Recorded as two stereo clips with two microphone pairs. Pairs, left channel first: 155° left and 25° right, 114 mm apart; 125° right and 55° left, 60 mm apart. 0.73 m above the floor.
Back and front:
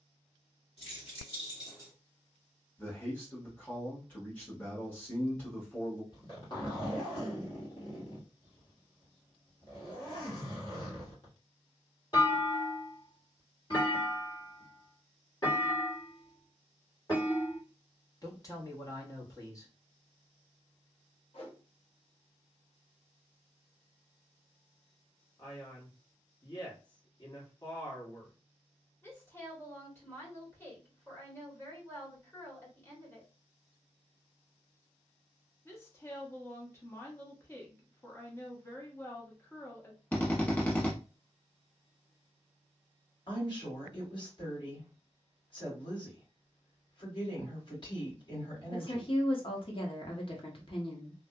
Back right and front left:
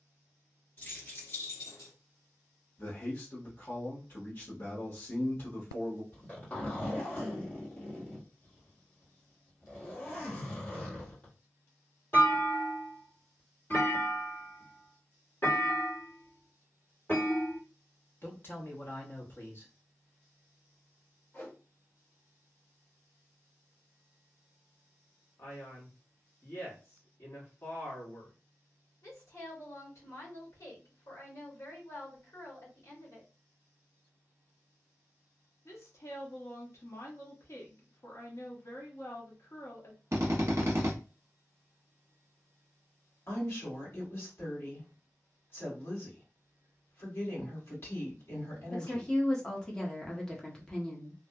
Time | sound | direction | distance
0.8 | keys jangling | straight behind | 1.7 m
2.8 | a man speaking | 140° right | 1.4 m
6.1 | a zipper | straight behind | 1.5 m
12.1 | a clunk | 170° right | 1.8 m
18.2 | a woman speaking | 160° right | 0.9 m
21.3 | a whoosh | straight behind | 0.8 m
25.4 | a man speaking | 160° right | 1.5 m
29.0 | a woman speaking | 140° right | 1.7 m
35.6 | a woman speaking | 145° right | 0.9 m
40.1 | a drill | 80° left | 0.8 m
43.3 | a woman speaking | 165° right | 1.8 m
48.7 | a woman speaking | 160° left | 1.0 m